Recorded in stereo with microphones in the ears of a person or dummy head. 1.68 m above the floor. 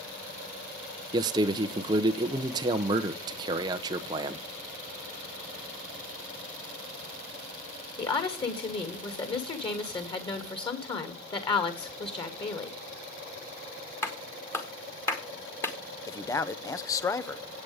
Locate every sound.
1.1 s a man speaking: 25° right (ahead or behind), 1.0 m
8.0 s a woman speaking: 30° left (ahead or behind), 2.5 m
14.0 s a clap: 20° left (ahead or behind), 1.6 m
16.1 s a man speaking: 20° left (ahead or behind), 0.6 m